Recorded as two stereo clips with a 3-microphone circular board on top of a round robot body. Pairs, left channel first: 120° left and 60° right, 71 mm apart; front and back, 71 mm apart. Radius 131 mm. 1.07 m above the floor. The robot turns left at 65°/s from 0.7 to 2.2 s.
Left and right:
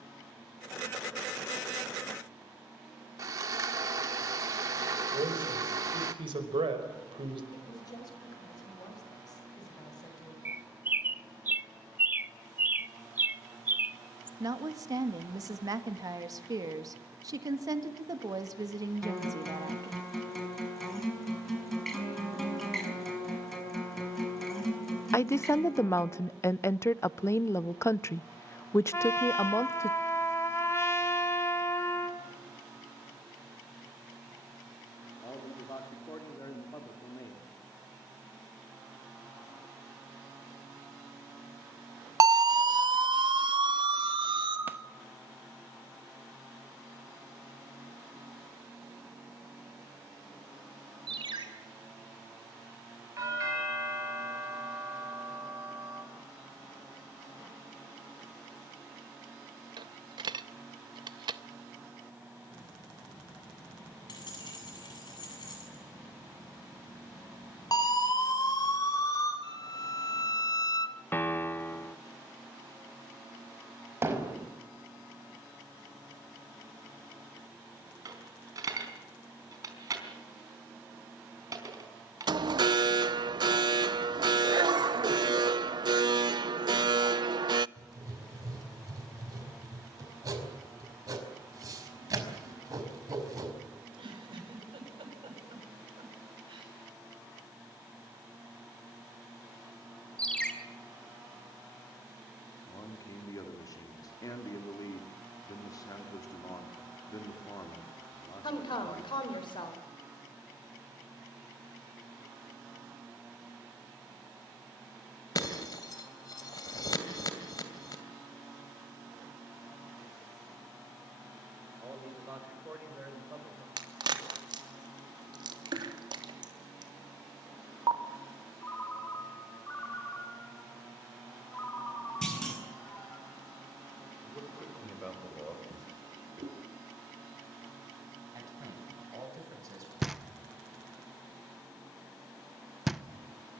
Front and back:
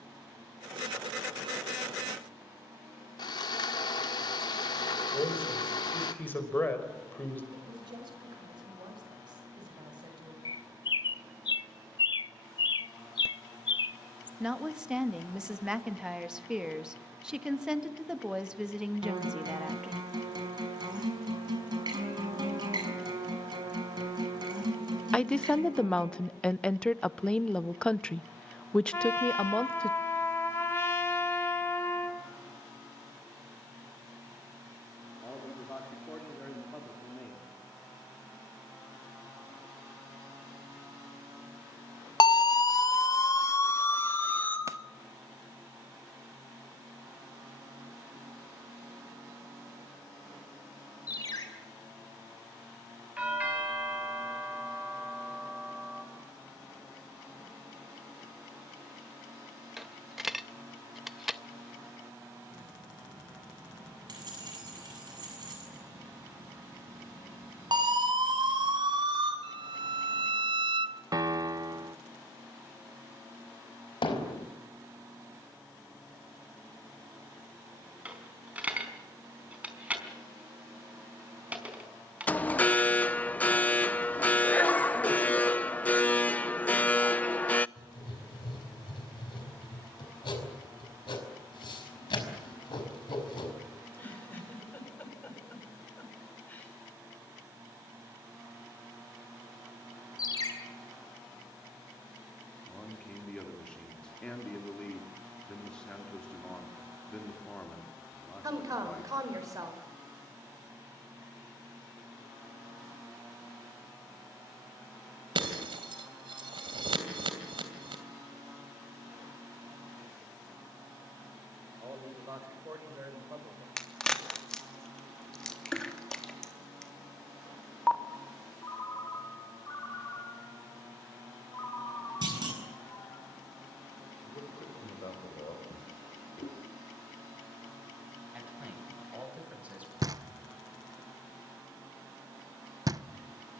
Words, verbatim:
Also, each piece of bread proves We just forgot to watch this. Isabel said to her. Notwithstanding Missus McIntyre's fears, she consented to the boys visiting Jonesy that afternoon. I descended the mountain and entered a plain level country, which took me a month to All these about recordings are in public domain. Andy in the lead, then the Santos Dumont, then the foreman. Come, come, calm yourself. All these about recordings are in public. About the law. At length, all differences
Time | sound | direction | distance
3.2 | sawing | 20° right | 0.8 m
5.1 | a man speaking | 65° right | 5 m
7.5 | a woman speaking | 155° left | 7 m
10.4 | a bird | 5° left | 1.2 m
14.4 | a woman speaking | 100° right | 2 m
19.0 | a guitar | 155° right | 5.5 m
25.1 | a woman speaking | 75° left | 0.7 m
28.9 | a trumpet | 60° left | 2.5 m
35.2 | a man speaking | 75° left | 2.5 m
42.2 | a siren | 25° right | 2.5 m
44.7 | a pop | 130° right | 0.9 m
51.1 | a ringtone | 40° right | 4.5 m
53.2 | a doorbell | 110° right | 8 m
59.8 | a dropped coin | 95° right | 0.5 m
62.5 | keys jangling | 150° left | 8.5 m
67.7 | a siren | 155° left | 6 m
69.4 | a violin | 165° left | 0.6 m
71.1 | a piano | 175° left | 1.1 m
74.0 | hammering | 5° right | 5 m
78.0 | a dropped coin | 110° right | 4 m
82.3 | an alarm | 70° right | 0.6 m
87.8 | writing | 20° right | 5.5 m
93.8 | a giggle | 65° right | 9.5 m
100.2 | a ringtone | 40° left | 4 m
102.7 | a man speaking | 80° left | 3 m
108.4 | a woman speaking | 135° left | 4.5 m
115.3 | breaking glass | 165° left | 2.5 m
121.8 | a man speaking | 130° right | 5.5 m
123.8 | a crack | 80° right | 3 m
128.6 | a ringtone | 55° left | 6 m
132.2 | a clunk | 160° right | 8 m
134.2 | a man speaking | 35° left | 6 m
135.7 | a drawer | 30° right | 7 m
138.3 | a man speaking | 110° right | 9 m
140.0 | knocking | 150° right | 1.0 m